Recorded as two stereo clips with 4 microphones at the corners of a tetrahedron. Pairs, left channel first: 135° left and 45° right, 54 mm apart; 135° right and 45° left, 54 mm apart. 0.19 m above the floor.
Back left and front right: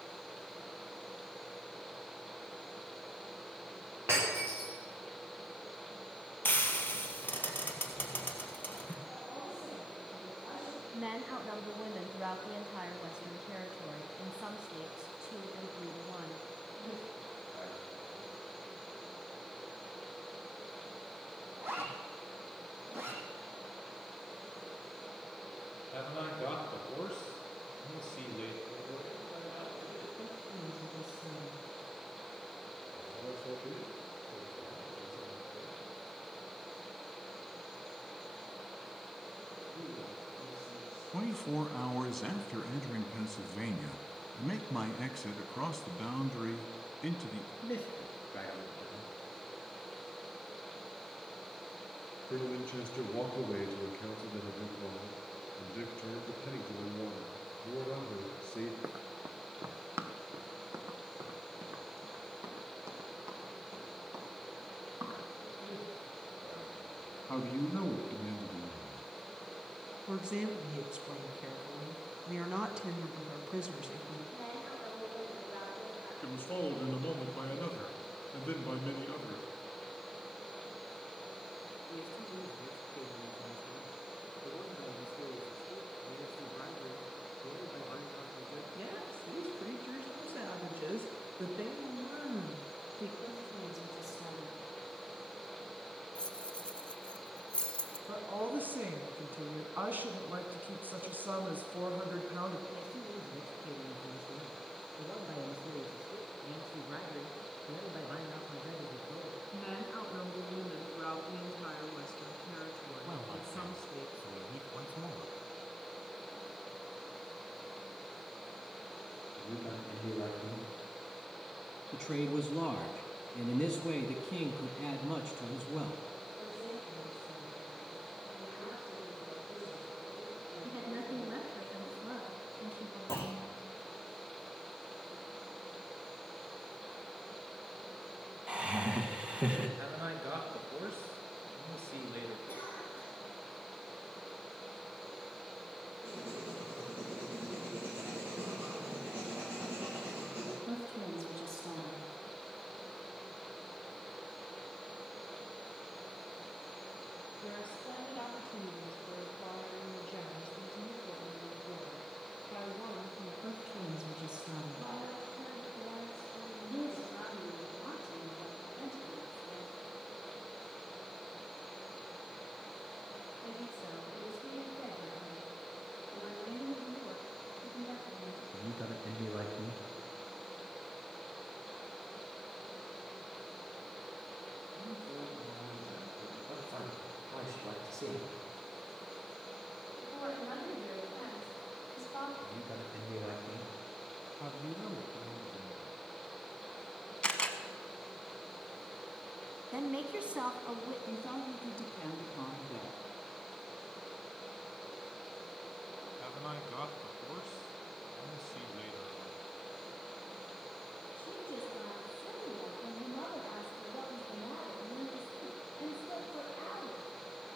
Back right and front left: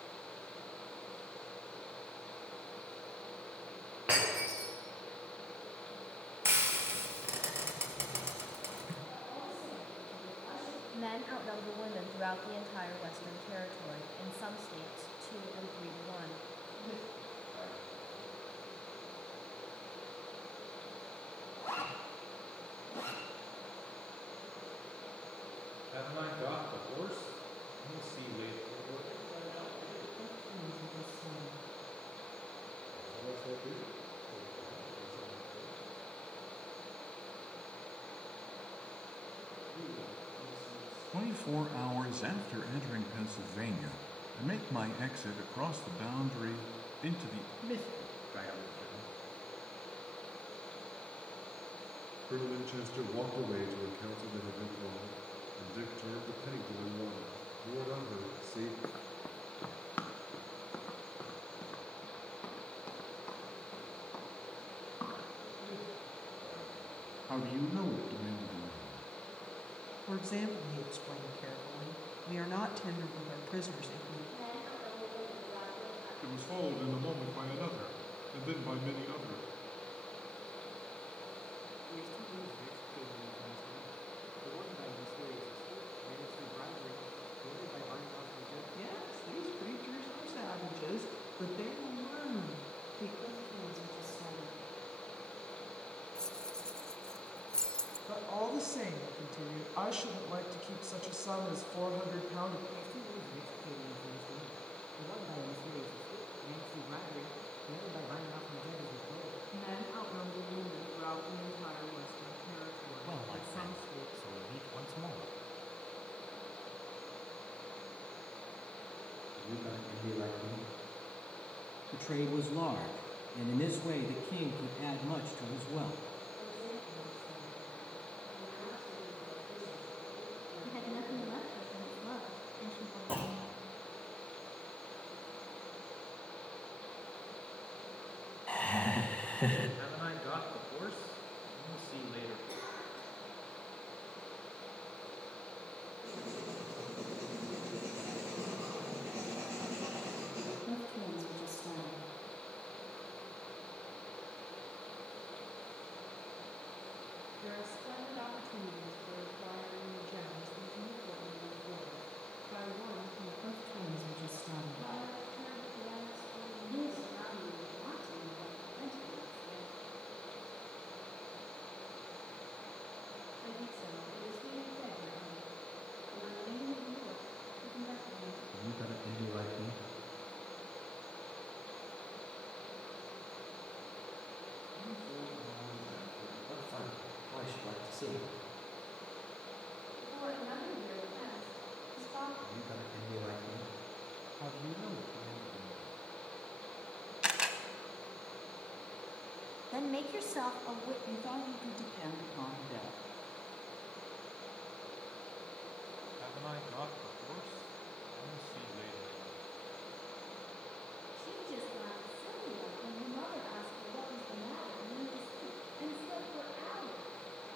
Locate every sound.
4.1 s breaking glass: 10° right, 8.5 m
6.5 s frying: 85° left, 1.9 m
9.1 s a woman speaking: 40° right, 6 m
10.9 s a woman speaking: 40° right, 1.0 m
16.8 s a man speaking: 20° left, 8.5 m
21.6 s a zipper: 85° right, 2.5 m
25.9 s a man speaking: 60° left, 3.5 m
28.7 s a man speaking: 20° left, 9 m
30.2 s a woman speaking: 30° left, 1.9 m
32.9 s a man speaking: 35° left, 7 m
39.7 s a man speaking: 40° right, 6 m
41.1 s a man speaking: 55° left, 1.0 m
47.6 s a man speaking: 85° left, 2.5 m
52.3 s a man speaking: 70° left, 3 m
58.8 s running footsteps: 85° right, 0.6 m; by 65.5 s 70° right, 4.5 m
65.6 s a man speaking: 5° left, 4 m
67.3 s a man speaking: 120° left, 1.6 m
70.1 s a woman speaking: 90° right, 1.3 m
74.3 s a woman speaking: 35° left, 9 m
76.2 s a man speaking: 95° left, 2 m
81.9 s a man speaking: 130° left, 1.7 m
88.8 s a woman speaking: 75° right, 2.5 m
93.2 s a woman speaking: 40° left, 7.5 m
96.2 s keys jangling: 170° left, 0.8 m
98.1 s a woman speaking: 30° right, 1.6 m
102.7 s a man speaking: 20° left, 2 m
109.5 s a woman speaking: 150° right, 2 m
113.0 s a man speaking: 35° right, 1.1 m
119.4 s a man speaking: 95° left, 3 m
121.9 s a man speaking: 140° right, 1.2 m
126.4 s a woman speaking: 45° left, 7.5 m
130.6 s a woman speaking: 90° right, 2.5 m
133.1 s a clunk: 95° left, 2.5 m
138.5 s laughter: 95° right, 1.3 m
139.8 s a man speaking: 75° right, 2.5 m
142.5 s a cough: 85° left, 3.5 m
146.0 s writing: 5° left, 6 m
150.7 s a woman speaking: 80° right, 4.5 m
157.4 s a woman speaking: 70° left, 3 m
163.4 s a woman speaking: 20° left, 1.7 m
164.7 s a woman speaking: 30° right, 6 m
166.5 s a woman speaking: 35° left, 6 m
173.4 s a woman speaking: 40° left, 6.5 m
178.5 s a man speaking: 20° left, 1.8 m
184.7 s a man speaking: 25° right, 9 m
186.5 s a man speaking: 45° right, 5.5 m
190.0 s a woman speaking: 50° left, 7 m
192.4 s a man speaking: 30° left, 3.5 m
194.4 s a man speaking: 35° left, 1.5 m
197.2 s a camera shutter: 95° left, 1.2 m
199.7 s a woman speaking: 10° right, 1.2 m
201.1 s a woman speaking: straight behind, 1.3 m
206.2 s a man speaking: 50° left, 1.1 m
211.2 s a woman speaking: 80° left, 5 m